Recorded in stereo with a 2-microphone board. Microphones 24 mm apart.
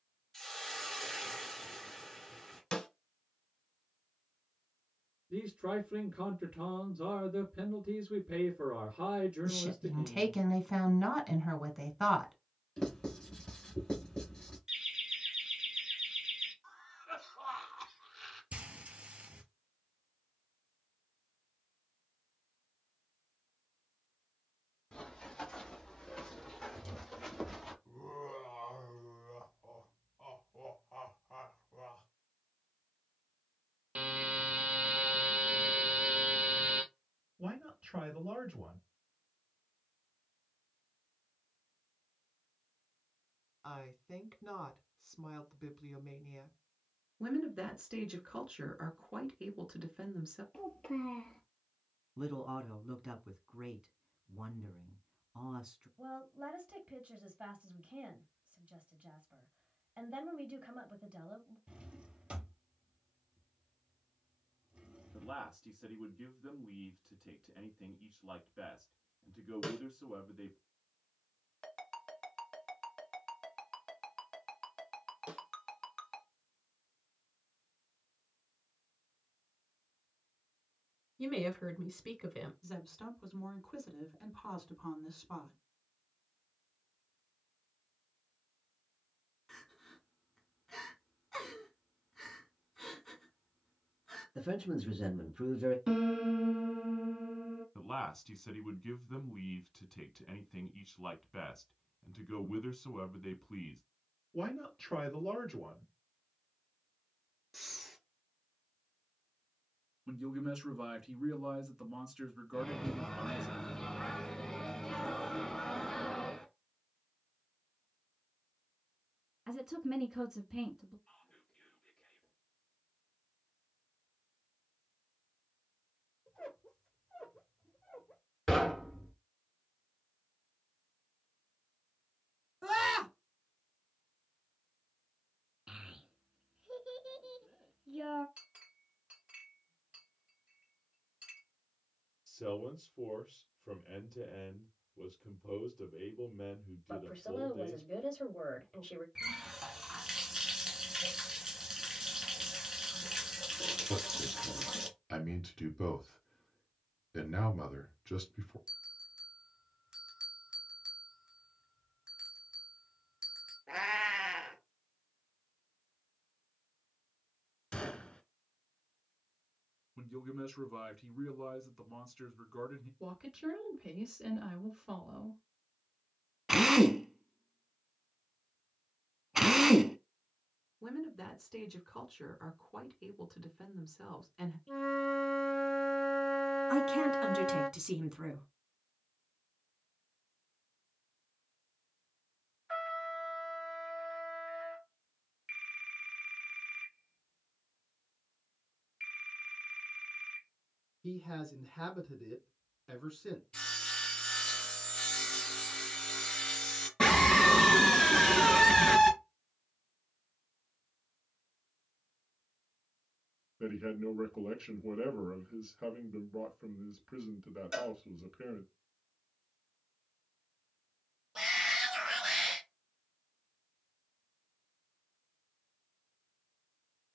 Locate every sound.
0.3 s a hiss: 10° left (ahead or behind), 2.5 m
2.7 s a snare drum: 30° left (ahead or behind), 1.3 m
5.3 s a man speaking: 50° right (ahead or behind), 2 m
9.4 s a woman speaking: 5° right (ahead or behind), 1.3 m
12.8 s writing: 25° left (ahead or behind), 3 m
14.7 s laughter: 30° right (ahead or behind), 1.6 m
16.6 s a cough: centre (ahead or behind), 1.9 m
18.5 s frying: 70° right (ahead or behind), 1.0 m
24.9 s running footsteps: 40° left (ahead or behind), 3 m; by 27.8 s 5° right (ahead or behind), 2 m
27.9 s laughter: 30° left (ahead or behind), 3 m
34.0 s a buzzer: 75° right (ahead or behind), 1.3 m
37.4 s a man speaking: 45° right (ahead or behind), 2.5 m
43.6 s a woman speaking: 5° left (ahead or behind), 1.1 m
47.2 s a woman speaking: 40° right (ahead or behind), 1.7 m
50.5 s a child speaking: 45° left (ahead or behind), 3 m
52.2 s a man speaking: 25° right (ahead or behind), 1.1 m
56.0 s a woman speaking: 65° right (ahead or behind), 2.5 m
61.7 s a drawer: 50° right (ahead or behind), 1.4 m
65.1 s a man speaking: 25° right (ahead or behind), 1.7 m
69.6 s a snare drum: 35° left (ahead or behind), 1.1 m
71.6 s a ringtone: 30° left (ahead or behind), 0.8 m
75.3 s a snare drum: 60° right (ahead or behind), 1.1 m
81.2 s a woman speaking: 5° right (ahead or behind), 1.0 m
82.6 s a woman speaking: 10° left (ahead or behind), 1.8 m
89.5 s crying: 5° left (ahead or behind), 1.5 m
94.3 s a man speaking: 35° right (ahead or behind), 1.3 m
95.9 s a piano: 30° right (ahead or behind), 0.9 m
97.8 s a man speaking: 15° left (ahead or behind), 1.0 m
104.3 s a man speaking: 10° left (ahead or behind), 2.5 m
107.5 s breathing: 5° right (ahead or behind), 1.0 m
110.1 s a man speaking: 25° right (ahead or behind), 1.7 m
112.5 s a microwave: 20° left (ahead or behind), 1.1 m
119.5 s a woman speaking: 20° right (ahead or behind), 1.8 m
121.1 s whispering: 25° left (ahead or behind), 2.5 m
126.3 s a squeak: 40° left (ahead or behind), 1.0 m
128.5 s knocking: 15° left (ahead or behind), 1.6 m
132.6 s a scream: 15° right (ahead or behind), 2.5 m
135.7 s a child speaking: 35° right (ahead or behind), 0.8 m
138.4 s a clink: 65° right (ahead or behind), 2.5 m
142.3 s a man speaking: 5° left (ahead or behind), 2.5 m
146.9 s a woman speaking: 20° left (ahead or behind), 3.5 m
149.2 s a running tap: 20° right (ahead or behind), 1.2 m
153.9 s a man speaking: 5° left (ahead or behind), 2.5 m
158.7 s a bell: 30° right (ahead or behind), 1.6 m
163.7 s a cat meowing: 30° right (ahead or behind), 1.0 m
167.7 s a gunshot: 45° left (ahead or behind), 0.6 m
170.0 s a man speaking: centre (ahead or behind), 1.1 m
173.0 s a woman speaking: 30° right (ahead or behind), 2 m
176.5 s a drill: 15° right (ahead or behind), 0.6 m
180.8 s a woman speaking: centre (ahead or behind), 2 m
184.7 s a flute: 25° left (ahead or behind), 0.6 m
186.7 s a woman speaking: 30° right (ahead or behind), 1.1 m
192.7 s a trumpet: 5° right (ahead or behind), 2.5 m
195.5 s a phone ringing: 30° right (ahead or behind), 1.4 m
201.0 s a man speaking: 15° left (ahead or behind), 1.2 m
203.5 s sawing: 40° left (ahead or behind), 3 m
207.0 s a scream: 25° left (ahead or behind), 3 m
213.6 s a man speaking: 35° right (ahead or behind), 1.6 m
217.7 s a cowbell: 25° right (ahead or behind), 1.6 m
221.3 s a shout: 20° right (ahead or behind), 1.7 m